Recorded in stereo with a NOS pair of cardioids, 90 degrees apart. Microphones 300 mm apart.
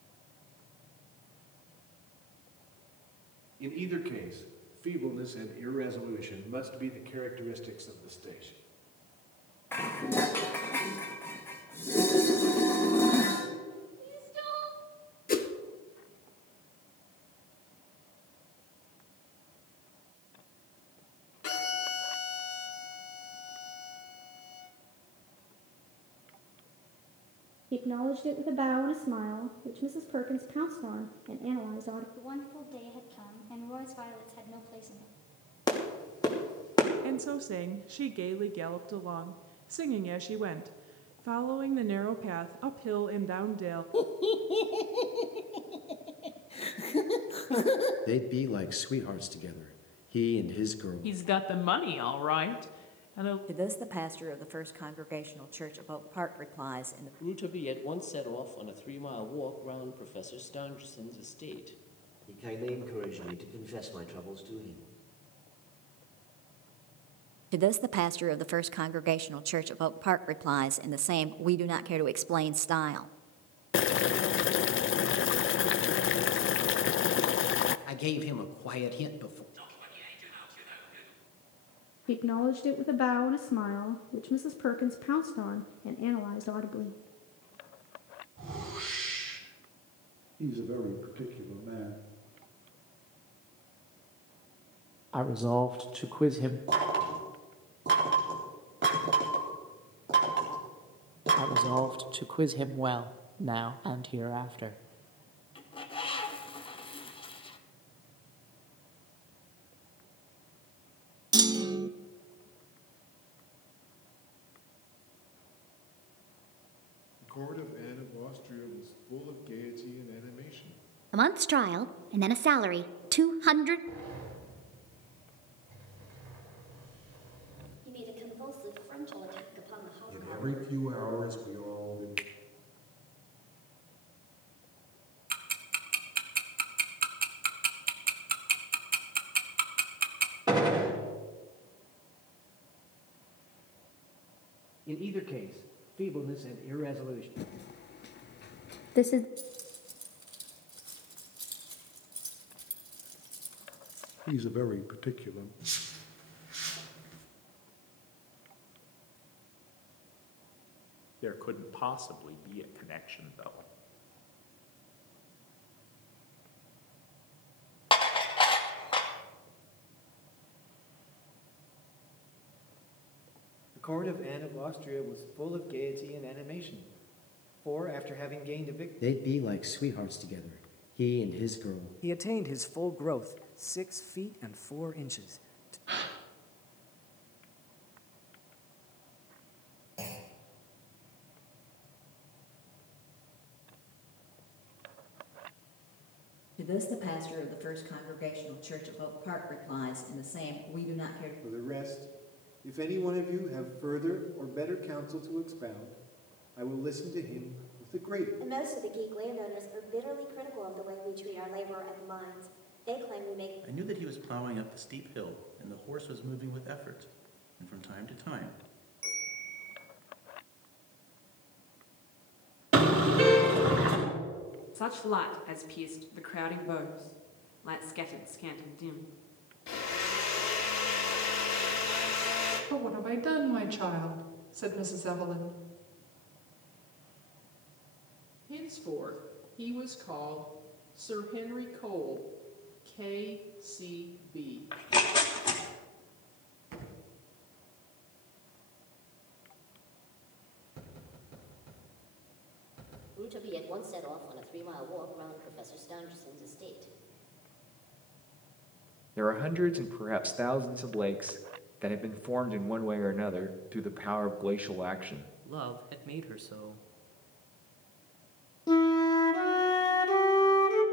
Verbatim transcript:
In either case, feebleness and irresolution must be the characteristics of the station. He acknowledged it with a bow and a smile, which Missus Perkins pounced on and analyzed audibly. The wonderful day had come, and Roy's violets had no place in it. And so saying, she gaily galloped along, singing as she went, following the narrow path up hill and down dale. They'd be like sweethearts together, he and his girl. He's got the money, all right. To this, the pastor of the First Congregational Church of Oak Park replies in the... Rouletabille at once set off on a three-mile walk round Professor Stangerson's estate. He kindly encouraged me to confess my troubles to him. To this, the pastor of the First Congregational Church of Oak Park replies in the same we do not care to explain style. I gave him a quiet hint before. He acknowledged it with a bow and a smile, which Missus Perkins pounced on and analyzed audibly. He's a very particular man. I resolved to quiz him. I resolved to quiz him well, now and hereafter. The court of Anne of Austria was full of gaiety and animation. A month's trial, and then a salary, two hundred... He made a convulsive frontal attack upon the hover. In every few hours, we all... In either case, feebleness and irresolution. This is... He's a very particular... There couldn't possibly be a connection, though. The court of Anne of Austria was full of gaiety and animation. For, after having gained a victory... They'd be like sweethearts together, he and his girl. He attained his full growth, six feet and four inches. To this, the pastor of the First Congregational Church of Oak Park replies in the same, we do not care. For the rest, if any one of you have further or better counsel to expound, I will listen to him with the greater. And most of the geek landowners are bitterly critical of the way we treat our laborer at the mines. They claim we make... I knew that he was plowing up the steep hill, and the horse was moving with effort, and from time to time... Such light as pierced the crowding bows, light scattered scant and dim. But what have I done, my child? Said Missus Evelyn. Henceforth, he was called Sir Henry Cole, K C B. Rouletabille at once set off on a three-mile walk round Professor Stangerson's estate. There are hundreds and perhaps thousands of lakes that have been formed in one way or another through the power of glacial action. Love had made her so.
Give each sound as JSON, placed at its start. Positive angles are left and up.
{"t": 3.6, "sound": "a man speaking", "azimuth_deg": -55, "distance_m": 3.0}
{"t": 9.7, "sound": "dishes clattering", "azimuth_deg": 10, "distance_m": 1.8}
{"t": 14.0, "sound": "crying", "azimuth_deg": -55, "distance_m": 3.0}
{"t": 15.3, "sound": "a whoosh", "azimuth_deg": 30, "distance_m": 1.5}
{"t": 21.4, "sound": "a violin", "azimuth_deg": 50, "distance_m": 2.5}
{"t": 27.7, "sound": "a woman speaking", "azimuth_deg": -20, "distance_m": 1.1}
{"t": 32.2, "sound": "a woman speaking", "azimuth_deg": 5, "distance_m": 3.5}
{"t": 35.7, "sound": "a clap", "azimuth_deg": 15, "distance_m": 3.0}
{"t": 37.0, "sound": "a woman speaking", "azimuth_deg": -55, "distance_m": 0.8}
{"t": 43.9, "sound": "laughter", "azimuth_deg": 20, "distance_m": 1.7}
{"t": 48.1, "sound": "a man speaking", "azimuth_deg": 45, "distance_m": 1.4}
{"t": 51.0, "sound": "a woman speaking", "azimuth_deg": 70, "distance_m": 1.0}
{"t": 53.5, "sound": "a woman speaking", "azimuth_deg": -5, "distance_m": 1.2}
{"t": 57.2, "sound": "a woman speaking", "azimuth_deg": 25, "distance_m": 1.7}
{"t": 62.3, "sound": "a man speaking", "azimuth_deg": 0, "distance_m": 4.0}
{"t": 67.5, "sound": "a woman speaking", "azimuth_deg": -60, "distance_m": 0.6}
{"t": 73.7, "sound": "boiling", "azimuth_deg": 45, "distance_m": 0.6}
{"t": 77.9, "sound": "a man speaking", "azimuth_deg": 70, "distance_m": 1.5}
{"t": 79.5, "sound": "whispering", "azimuth_deg": -30, "distance_m": 4.0}
{"t": 82.1, "sound": "a woman speaking", "azimuth_deg": 60, "distance_m": 0.9}
{"t": 88.4, "sound": "a whoosh", "azimuth_deg": -45, "distance_m": 5.5}
{"t": 90.4, "sound": "a man speaking", "azimuth_deg": -35, "distance_m": 2.5}
{"t": 95.1, "sound": "a woman speaking", "azimuth_deg": 0, "distance_m": 0.9}
{"t": 96.7, "sound": "knocking", "azimuth_deg": -40, "distance_m": 3.5}
{"t": 101.4, "sound": "a woman speaking", "azimuth_deg": -20, "distance_m": 0.7}
{"t": 105.5, "sound": "a bird", "azimuth_deg": 15, "distance_m": 1.3}
{"t": 111.3, "sound": "a clunk", "azimuth_deg": -15, "distance_m": 0.7}
{"t": 117.2, "sound": "a man speaking", "azimuth_deg": 45, "distance_m": 2.5}
{"t": 121.1, "sound": "a woman speaking", "azimuth_deg": -35, "distance_m": 0.6}
{"t": 123.9, "sound": "a sliding door", "azimuth_deg": -55, "distance_m": 5.5}
{"t": 127.8, "sound": "a woman speaking", "azimuth_deg": -25, "distance_m": 5.0}
{"t": 130.1, "sound": "a man speaking", "azimuth_deg": -15, "distance_m": 6.5}
{"t": 132.2, "sound": "a finger snap", "azimuth_deg": -5, "distance_m": 1.0}
{"t": 135.3, "sound": "ticking", "azimuth_deg": -30, "distance_m": 1.2}
{"t": 140.5, "sound": "a gunshot", "azimuth_deg": -15, "distance_m": 4.5}
{"t": 144.9, "sound": "a man speaking", "azimuth_deg": -5, "distance_m": 1.5}
{"t": 147.4, "sound": "typing on a keyboard", "azimuth_deg": 35, "distance_m": 0.7}
{"t": 149.4, "sound": "keys jangling", "azimuth_deg": -15, "distance_m": 6.0}
{"t": 154.3, "sound": "a man speaking", "azimuth_deg": 45, "distance_m": 1.1}
{"t": 155.6, "sound": "a whoosh", "azimuth_deg": -40, "distance_m": 3.5}
{"t": 161.2, "sound": "a man speaking", "azimuth_deg": 55, "distance_m": 1.4}
{"t": 167.9, "sound": "dishes clattering", "azimuth_deg": 15, "distance_m": 2.0}
{"t": 173.8, "sound": "a man speaking", "azimuth_deg": 5, "distance_m": 2.0}
{"t": 179.0, "sound": "a man speaking", "azimuth_deg": 35, "distance_m": 1.1}
{"t": 182.0, "sound": "a man speaking", "azimuth_deg": 10, "distance_m": 0.7}
{"t": 185.9, "sound": "a gasp", "azimuth_deg": -35, "distance_m": 1.9}
{"t": 190.0, "sound": "a clunk", "azimuth_deg": -10, "distance_m": 4.0}
{"t": 196.6, "sound": "a woman speaking", "azimuth_deg": 40, "distance_m": 2.5}
{"t": 201.4, "sound": "a man speaking", "azimuth_deg": -10, "distance_m": 3.5}
{"t": 208.4, "sound": "a woman speaking", "azimuth_deg": -15, "distance_m": 5.5}
{"t": 213.6, "sound": "a man speaking", "azimuth_deg": -40, "distance_m": 1.9}
{"t": 219.0, "sound": "a bell", "azimuth_deg": -65, "distance_m": 4.5}
{"t": 222.7, "sound": "a car horn", "azimuth_deg": -45, "distance_m": 5.5}
{"t": 224.8, "sound": "a woman speaking", "azimuth_deg": 65, "distance_m": 2.0}
{"t": 229.7, "sound": "a blender", "azimuth_deg": 70, "distance_m": 3.0}
{"t": 232.7, "sound": "a woman speaking", "azimuth_deg": -50, "distance_m": 4.0}
{"t": 238.5, "sound": "a woman speaking", "azimuth_deg": -15, "distance_m": 3.0}
{"t": 244.7, "sound": "tearing paper", "azimuth_deg": 15, "distance_m": 3.5}
{"t": 246.7, "sound": "a thud", "azimuth_deg": -70, "distance_m": 5.0}
{"t": 250.8, "sound": "tapping", "azimuth_deg": -65, "distance_m": 5.0}
{"t": 253.2, "sound": "a woman speaking", "azimuth_deg": -20, "distance_m": 5.5}
{"t": 259.2, "sound": "a man speaking", "azimuth_deg": -5, "distance_m": 1.8}
{"t": 265.4, "sound": "a man speaking", "azimuth_deg": -55, "distance_m": 1.4}
{"t": 268.7, "sound": "a flute", "azimuth_deg": 15, "distance_m": 2.0}